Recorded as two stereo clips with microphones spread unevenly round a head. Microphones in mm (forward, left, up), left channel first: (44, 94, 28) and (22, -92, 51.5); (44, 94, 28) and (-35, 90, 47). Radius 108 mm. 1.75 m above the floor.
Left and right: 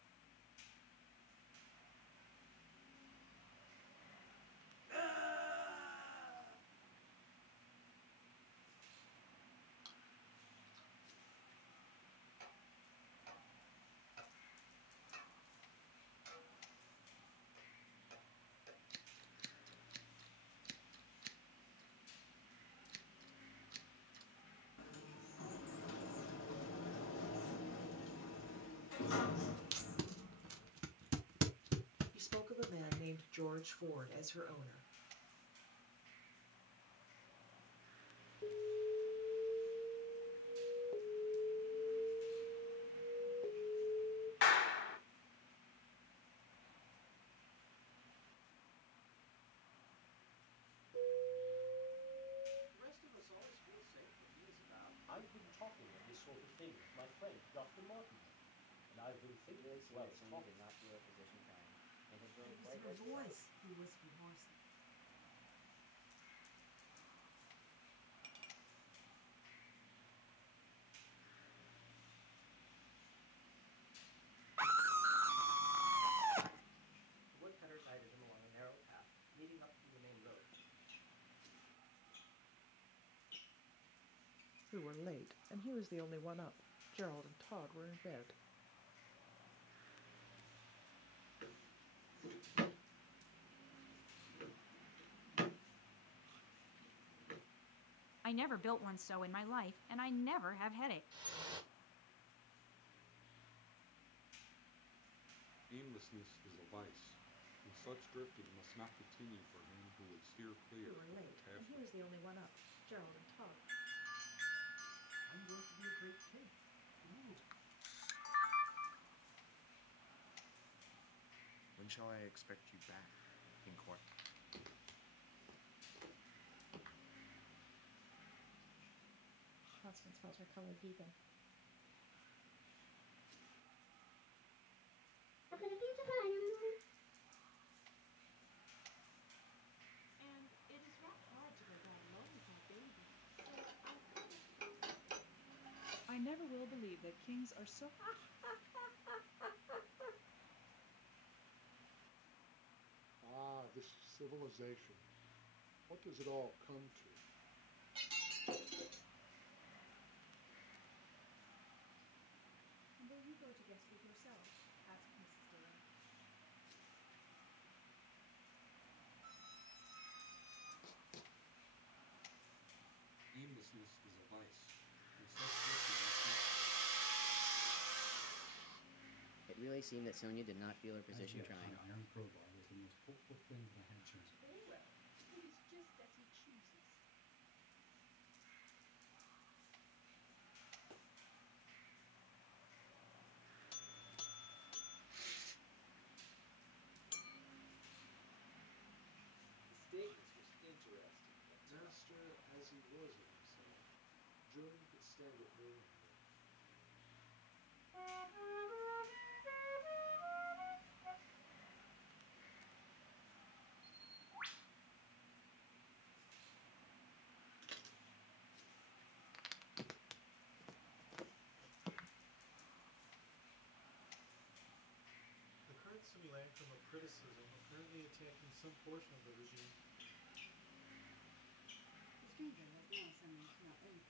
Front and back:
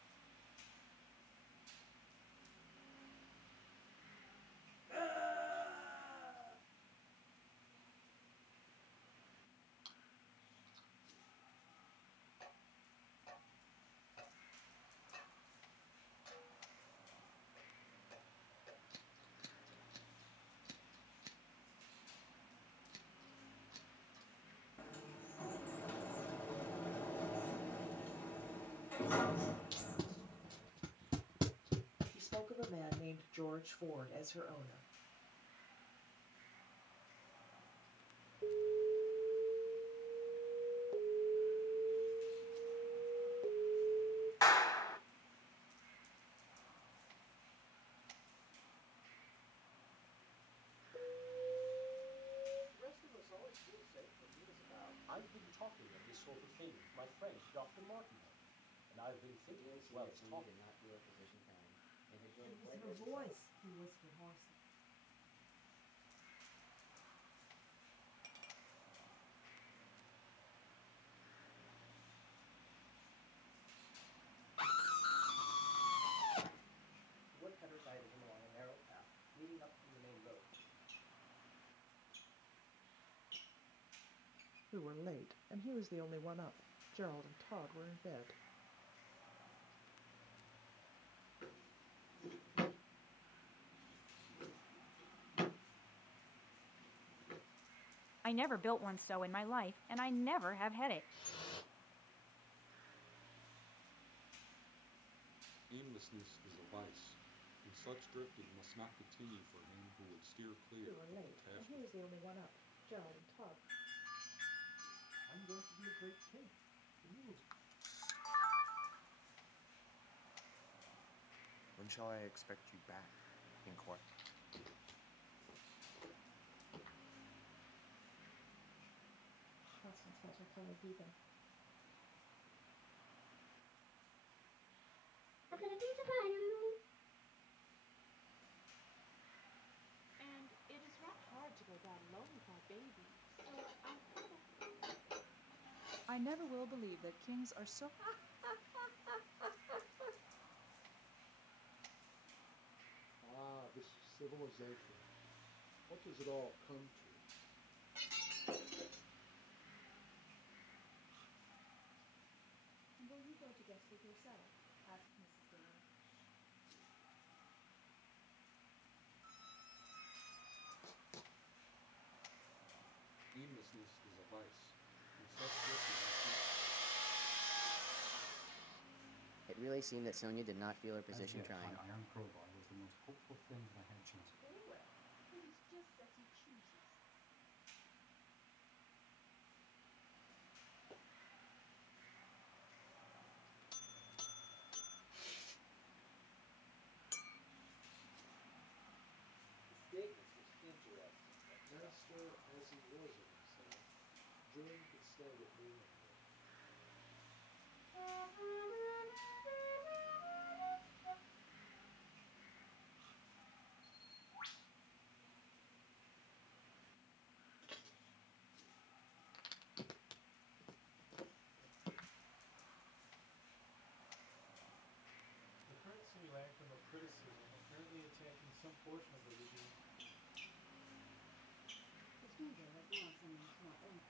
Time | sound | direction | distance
4.9 | a shout | 100° right | 4.5 m
9.8 | chewing | 165° right | 1.7 m
12.4 | tapping | 60° right | 4.5 m
18.9 | scissors | 130° right | 0.6 m
24.8 | a sliding door | 75° left | 1.4 m
29.7 | tape being pulled | 115° right | 1.3 m
32.1 | a woman speaking | 105° right | 4.5 m
38.4 | an alarm | 150° left | 1.8 m
44.4 | a clap | 55° left | 1.7 m
50.9 | an alarm | 65° right | 6.5 m
52.7 | a man speaking | 80° right | 6 m
55.1 | a man speaking | 155° left | 3 m
59.5 | a man speaking | 30° right | 1.9 m
62.4 | a woman speaking | 100° right | 7 m
68.2 | a clink | 150° right | 0.9 m
74.6 | a scream | 25° right | 1.0 m
77.3 | a man speaking | 95° right | 3.5 m
80.5 | a squeak | 165° left | 0.9 m
84.7 | a woman speaking | 175° left | 0.6 m
91.4 | a drawer | 55° right | 4 m
98.2 | a woman speaking | 80° left | 0.7 m
101.1 | dripping | 30° right | 1.7 m
105.7 | a man speaking | 170° left | 1.0 m
110.8 | a woman speaking | 125° right | 2.5 m
113.7 | a doorbell | 80° right | 4.5 m
115.3 | a man speaking | 120° right | 2.5 m
117.5 | a camera shutter | 50° left | 0.9 m
121.8 | a man speaking | 60° left | 0.8 m
124.1 | a crack | 55° right | 2.5 m
129.8 | a woman speaking | 45° right | 1.2 m
135.5 | singing | 175° left | 0.9 m
140.2 | a woman speaking | 75° left | 1.5 m
143.4 | dishes clattering | 55° right | 2.5 m
146.1 | a woman speaking | 145° left | 0.8 m
148.0 | laughter | 160° left | 2.5 m
153.2 | a man speaking | 45° right | 1.3 m
157.9 | breaking glass | 145° right | 1.7 m
163.0 | a woman speaking | 95° right | 1.3 m
169.2 | a squeak | 135° right | 1.1 m
170.8 | writing | 60° left | 1.0 m
173.3 | a man speaking | 60° right | 4 m
175.3 | a drill | 110° right | 5 m
179.5 | a man speaking | 140° left | 0.5 m
181.1 | a man speaking | 130° left | 2.5 m
184.4 | a woman speaking | 65° right | 3.5 m
190.9 | a pop | 80° right | 3.5 m
193.7 | a buzzer | 20° left | 1.5 m
195.1 | tearing paper | 70° right | 2.5 m
197.1 | a clink | 40° left | 0.6 m
199.7 | a man speaking | 100° right | 6 m
201.7 | a man speaking | 85° right | 6 m
207.9 | a flute | 35° right | 1.8 m
213.8 | a bird | 30° right | 0.8 m
217.6 | dishes clattering | 105° right | 1.3 m
219.3 | a crack | 15° right | 0.8 m
225.7 | a man speaking | 105° right | 5.5 m
230.0 | a squeak | 120° left | 1.6 m
232.2 | a woman speaking | 60° right | 5 m